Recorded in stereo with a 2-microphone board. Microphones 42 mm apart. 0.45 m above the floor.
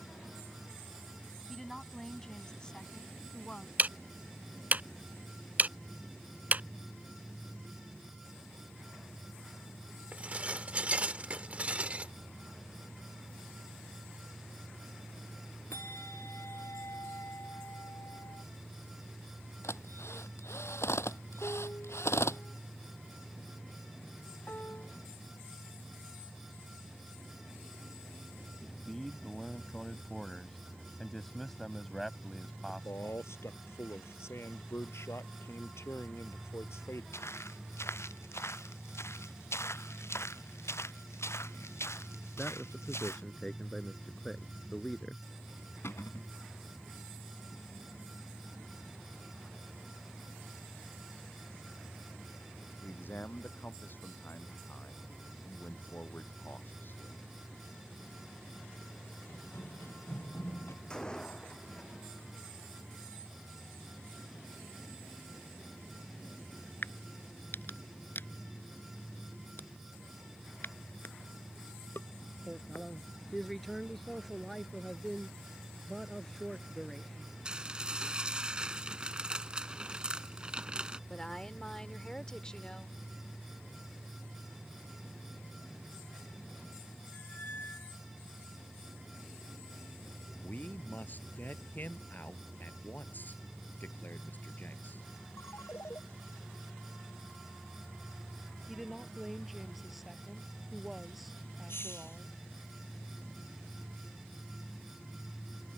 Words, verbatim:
He did not blame James the Second, who was. Feed the limb-coated porters and dismiss them as rapidly as possible. Ball stuck full of sand birdshot came tearing into Fort's face. That was the position taken by Mister Quick, the leader. We examined the compass from time to time and went forward cautiously. Poor fellow. His return to social life will have been but of short duration. But I and mine are heretics, you know. We must get him out at once, declared Mister Jenks. He did not blame James the Second, who was, after all,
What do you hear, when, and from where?
1.5 s a woman speaking: 5° left (ahead or behind); by 3.7 s 25° left (ahead or behind)
3.8 s ticking: 40° right (ahead or behind)
10.1 s dishes clattering: 30° right (ahead or behind)
15.7 s a bell: 90° left
19.6 s a drill: 80° left
21.4 s a piano: 60° left (ahead or behind)
24.5 s a piano: 45° left (ahead or behind)
28.6 s a man speaking: 5° left (ahead or behind)
32.7 s a man speaking: 75° left (ahead or behind)
37.1 s footsteps: 80° left; by 43.2 s 85° left
42.4 s a man speaking: 15° left (ahead or behind)
45.8 s a cupboard door: 75° left (ahead or behind)
52.8 s a man speaking: 50° left (ahead or behind)
59.3 s running footsteps: 75° left (ahead or behind); by 60.8 s 70° left (ahead or behind)
60.9 s a door slam: 20° left (ahead or behind)
66.8 s a crack: 50° left (ahead or behind)
72.5 s a man speaking: 5° left (ahead or behind)
77.5 s dishes clattering: 20° right (ahead or behind)
81.1 s a woman speaking: 15° left (ahead or behind)
87.1 s a squeak: 50° left (ahead or behind)
90.4 s a man speaking: 45° left (ahead or behind)
95.4 s a ringtone: 85° left
98.7 s a woman speaking: 5° right (ahead or behind)
101.7 s a hiss: 60° left (ahead or behind)